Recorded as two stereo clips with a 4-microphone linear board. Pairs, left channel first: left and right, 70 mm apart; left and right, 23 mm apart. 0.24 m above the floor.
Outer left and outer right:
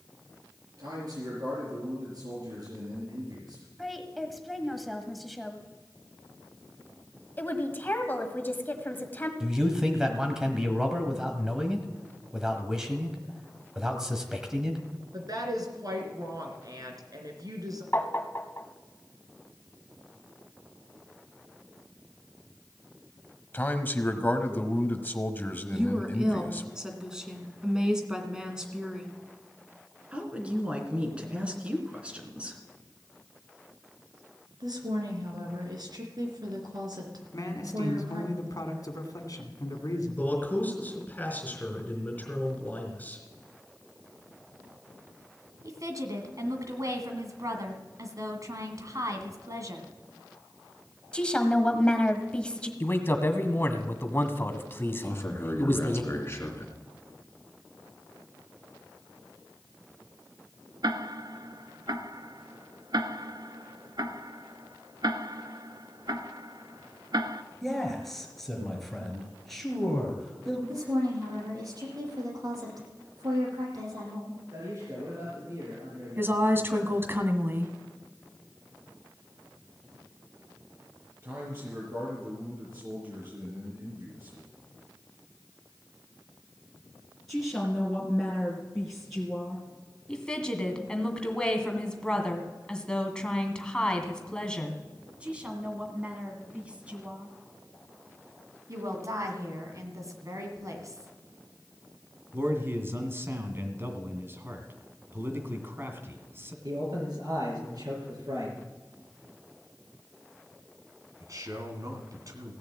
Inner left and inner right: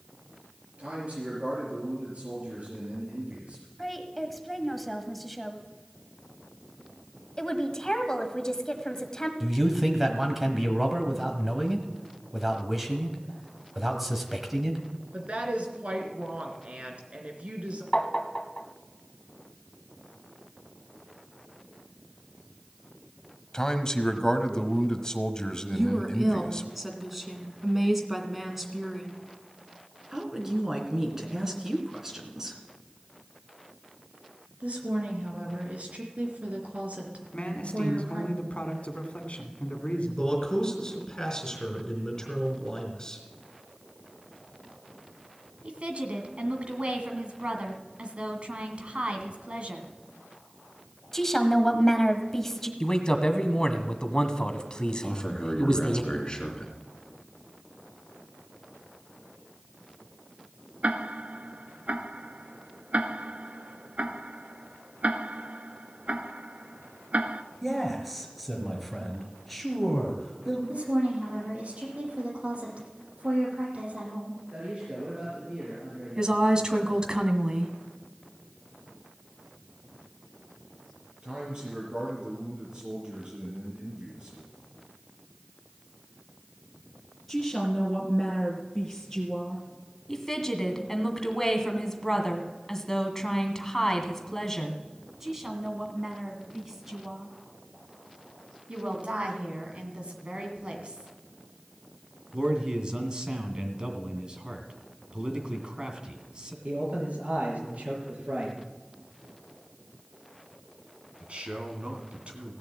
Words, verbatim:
Times he regarded the wounded soldiers in envious. Pray, explain yourself, Mister Sherwood. It would be terrible if we just skipped from September. Do you think that one can be a robber without knowing it? Without wishing it? Without suspecting it? But that is quite wrong, Aunt, and if you desire... Times he regarded the wounded soldiers in You were envious. ill, said Lucien, amazed by the man's fury. How would you like me to ask you questions? This warning, however, is strictly for the closet. Man esteems only the product of reflection and of reason. The Lycosa surpasses her in maternal blindness. He fidgeted and looked away from his brother, as though trying to hide his pleasure. She shall know what manner of beast you... He waked up every morning with the one thought of pleasing. Offer her your raspberry sherbet. Yes, said my friend. Sure. This warning, however, is strictly for the closet, for your practice at home. His eyes twinkled cunningly. Times he regarded the wounded soldiers in envious. She shall know what manner of beast you are. He fidgeted and looked away from his brother, as though trying to hide his pleasure. She shall know what manner of beast you are. You will die here in this very place. Lord, he is unsound and double in his heart, politically crafty. He opened his eyes and choked with fright. It shall not be true.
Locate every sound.
0.8 s a man speaking: 60° right (ahead or behind), 5 m
3.8 s a woman speaking: centre (ahead or behind), 1.1 m
7.4 s a woman speaking: 25° left (ahead or behind), 1.5 m
9.4 s a man speaking: 10° right (ahead or behind), 1.3 m
15.1 s a woman speaking: 60° right (ahead or behind), 2.5 m
17.9 s tapping: 35° left (ahead or behind), 1.0 m
23.5 s a man speaking: 25° left (ahead or behind), 1.0 m
25.7 s a woman speaking: 10° right (ahead or behind), 2 m
30.1 s a woman speaking: 15° right (ahead or behind), 2.5 m
34.6 s a woman speaking: 70° right (ahead or behind), 3.5 m
37.3 s a man speaking: 55° left (ahead or behind), 2.0 m
40.2 s a man speaking: 20° left (ahead or behind), 4 m
45.6 s a woman speaking: 55° right (ahead or behind), 1.8 m
51.1 s a woman speaking: 15° left (ahead or behind), 1.2 m
52.8 s a man speaking: 30° left (ahead or behind), 1.4 m
55.0 s a man speaking: 35° left (ahead or behind), 2.5 m
60.8 s ticking: 75° right (ahead or behind), 0.7 m
67.6 s a man speaking: centre (ahead or behind), 3 m
70.7 s a woman speaking: 70° right (ahead or behind), 7.5 m
74.5 s a man speaking: 50° right (ahead or behind), 4.5 m
76.2 s a woman speaking: 30° right (ahead or behind), 1.6 m
81.2 s a man speaking: 50° right (ahead or behind), 4 m
87.3 s a woman speaking: 5° left (ahead or behind), 2.5 m
90.1 s a woman speaking: 10° left (ahead or behind), 1.8 m
95.2 s a woman speaking: 15° right (ahead or behind), 2 m
98.7 s a woman speaking: 50° right (ahead or behind), 2.5 m
102.3 s a man speaking: 35° right (ahead or behind), 2.0 m
106.6 s a man speaking: 65° right (ahead or behind), 5 m
111.2 s a man speaking: 55° right (ahead or behind), 2.5 m